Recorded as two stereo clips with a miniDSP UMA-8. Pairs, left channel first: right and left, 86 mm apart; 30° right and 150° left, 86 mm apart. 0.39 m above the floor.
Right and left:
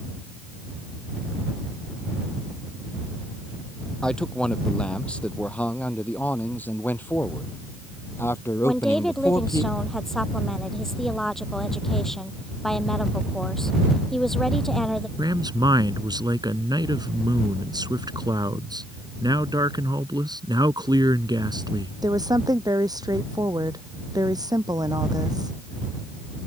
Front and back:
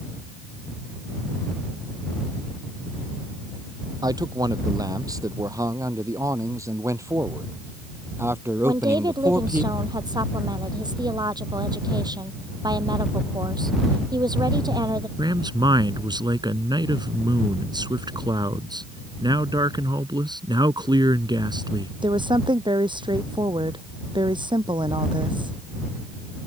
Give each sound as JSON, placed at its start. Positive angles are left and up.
{"t": 4.0, "sound": "a man speaking", "azimuth_deg": -170}
{"t": 8.6, "sound": "a woman speaking", "azimuth_deg": -175}
{"t": 15.2, "sound": "a man speaking", "azimuth_deg": 120}
{"t": 22.0, "sound": "a woman speaking", "azimuth_deg": 130}